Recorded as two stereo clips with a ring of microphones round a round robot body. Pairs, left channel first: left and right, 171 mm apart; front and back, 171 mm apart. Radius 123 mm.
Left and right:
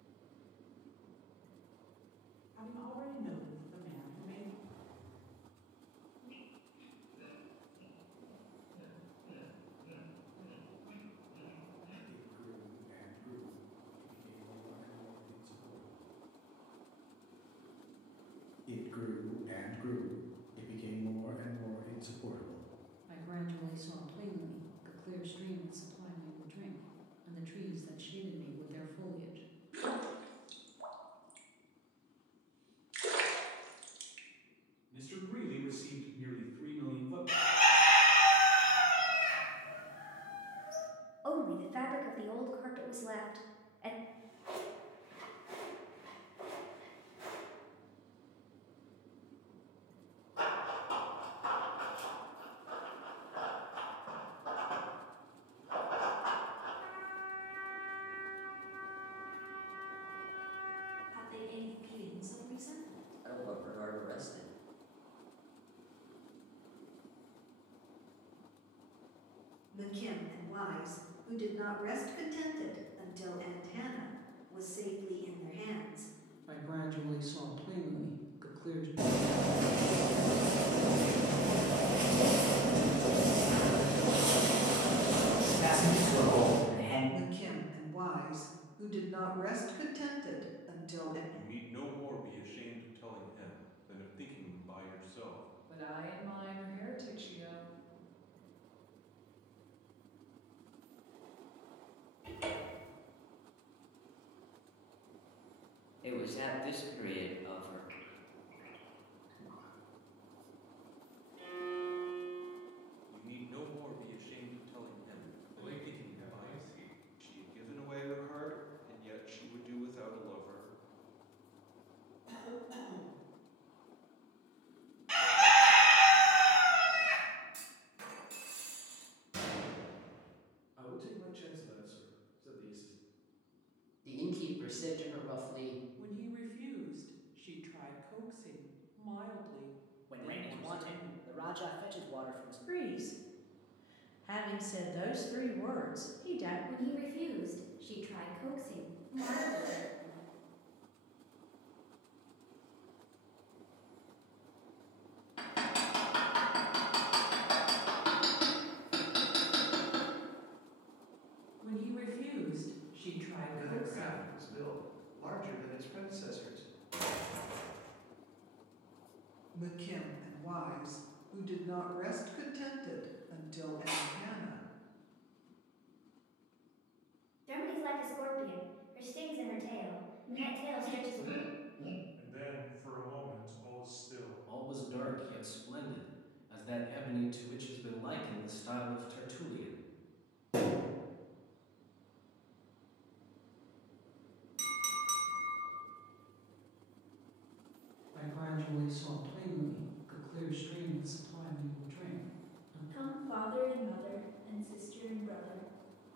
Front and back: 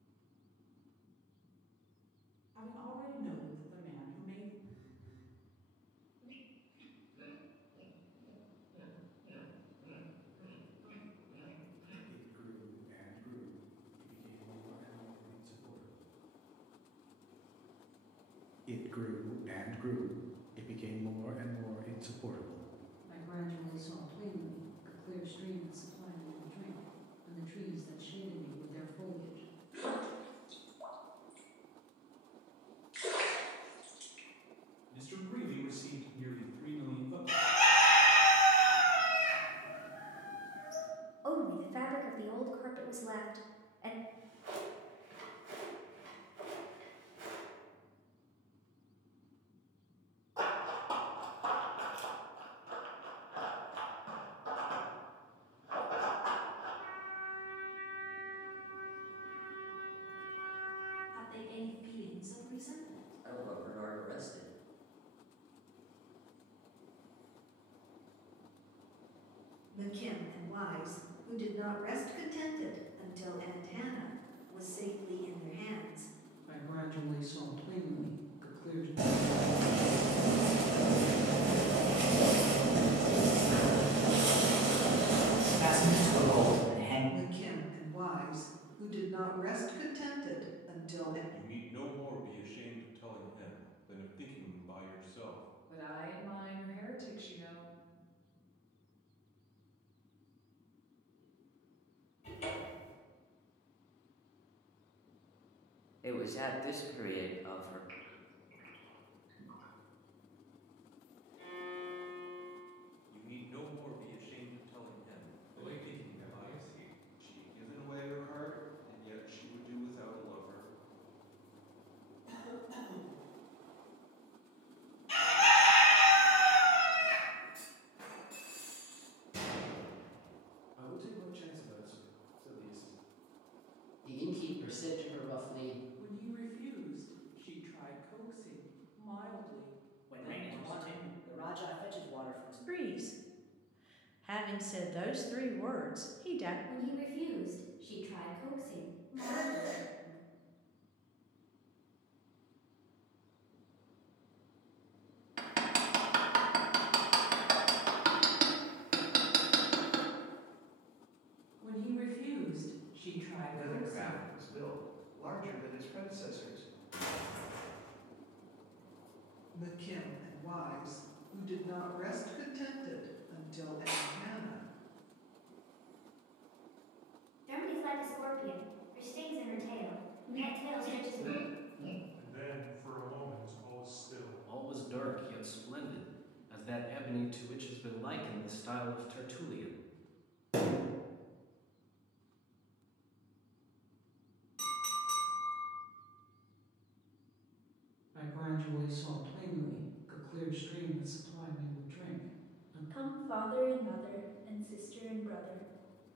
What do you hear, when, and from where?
2.5 s a woman speaking: 135° left, 1.9 m; by 4.5 s straight behind, 3 m
4.6 s a phone buzzing: 145° left, 1.4 m
6.2 s a squeak: 115° left, 1.0 m
12.1 s a man speaking: 130° right, 0.8 m
18.7 s a man speaking: 105° left, 0.6 m
23.1 s a woman speaking: 65° right, 0.8 m
29.7 s a splash: 90° right, 0.6 m
34.9 s a man speaking: 145° right, 1.5 m
37.3 s a bird: 50° left, 0.9 m
41.2 s a woman speaking: 160° right, 0.6 m
44.0 s a drawer: straight behind, 0.9 m
50.4 s running footsteps: 105° left, 1.7 m; by 56.7 s 140° right, 2.5 m
56.8 s a trumpet: 165° right, 1.2 m
61.1 s a woman speaking: 40° right, 1.2 m
63.2 s a man speaking: 125° right, 0.8 m
69.7 s a woman speaking: 140° right, 1.4 m
76.5 s a woman speaking: 30° right, 1.0 m
79.0 s boiling: 145° right, 0.7 m
85.6 s a man speaking: 150° left, 1.5 m
87.1 s a woman speaking: 130° right, 0.9 m
91.3 s a man speaking: 35° left, 0.6 m
95.7 s a woman speaking: 65° right, 1.0 m
102.2 s a cupboard door: 25° right, 1.4 m
106.0 s a man speaking: 65° left, 0.6 m
107.9 s a gasp: 165° right, 1.9 m
111.4 s a violin: 35° right, 0.7 m
113.1 s a man speaking: 55° right, 0.6 m
115.5 s a man speaking: 135° right, 1.9 m
117.2 s a man speaking: 5° left, 0.8 m
122.3 s a cough: 125° right, 1.3 m
125.1 s a bird: 10° right, 0.7 m
127.5 s a clunk: 85° right, 0.7 m
129.3 s a gunshot: 120° right, 1.3 m
130.8 s a man speaking: 175° left, 0.7 m
134.1 s a woman speaking: 25° right, 1.5 m
136.0 s a woman speaking: 70° right, 0.8 m
140.1 s a man speaking: 45° right, 0.7 m
142.7 s a woman speaking: 105° left, 0.6 m
146.7 s a woman speaking: 90° right, 1.3 m
149.2 s a squeak: 135° right, 1.1 m
155.4 s hammering: 150° left, 0.5 m
161.6 s a woman speaking: 120° right, 1.7 m
163.5 s a man speaking: 130° right, 1.7 m
166.9 s an explosion: 30° right, 0.6 m
169.5 s a woman speaking: 60° right, 0.8 m
173.8 s tearing paper: 155° left, 1.5 m
177.5 s a woman speaking: 165° right, 1.9 m
180.3 s a squeak: 160° right, 1.7 m
182.2 s a man speaking: 145° right, 0.7 m
184.5 s a man speaking: 75° left, 0.8 m
190.5 s a thud: 165° right, 0.8 m
194.6 s a clink: 85° right, 0.8 m
198.1 s a woman speaking: 140° right, 1.6 m
202.9 s a woman speaking: 105° left, 1.3 m